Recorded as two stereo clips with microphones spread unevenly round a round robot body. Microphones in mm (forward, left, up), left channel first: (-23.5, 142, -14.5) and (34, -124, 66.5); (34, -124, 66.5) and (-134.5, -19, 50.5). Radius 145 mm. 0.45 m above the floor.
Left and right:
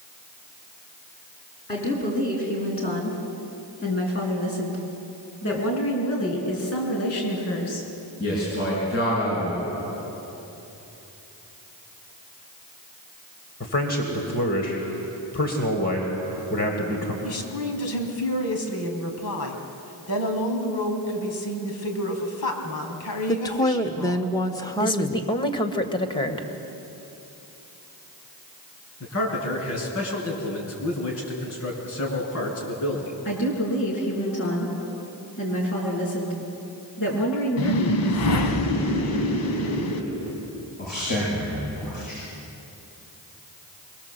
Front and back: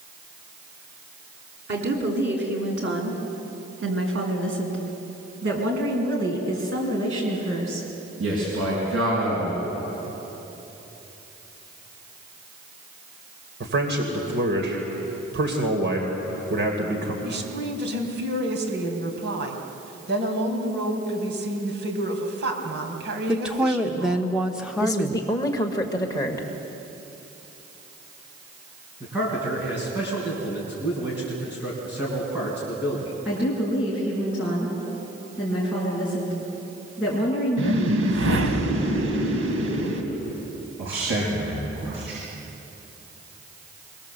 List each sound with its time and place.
1.7 s a woman speaking: 175° left, 5.5 m; by 7.9 s 120° left, 5.5 m
8.2 s a man speaking: 150° left, 6.5 m
13.6 s a man speaking: 140° left, 2.5 m
17.2 s a woman speaking: 115° left, 3.5 m
23.3 s a woman speaking: 70° left, 1.0 m
24.8 s a woman speaking: 40° left, 1.6 m
29.0 s a man speaking: 65° left, 4.5 m
33.2 s a woman speaking: 65° left, 5 m
37.6 s a whoosh: 125° left, 2.0 m
40.8 s a man speaking: 160° left, 7.5 m